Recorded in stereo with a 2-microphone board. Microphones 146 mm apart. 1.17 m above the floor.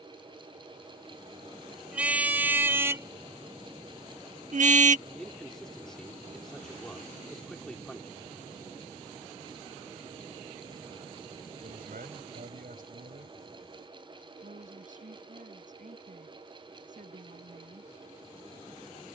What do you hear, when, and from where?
1.9 s a car horn: 10° right (ahead or behind); by 5.0 s 60° right (ahead or behind)
5.1 s a man speaking: 5° left (ahead or behind)
11.6 s a man speaking: 80° right
14.4 s a woman speaking: 60° right (ahead or behind)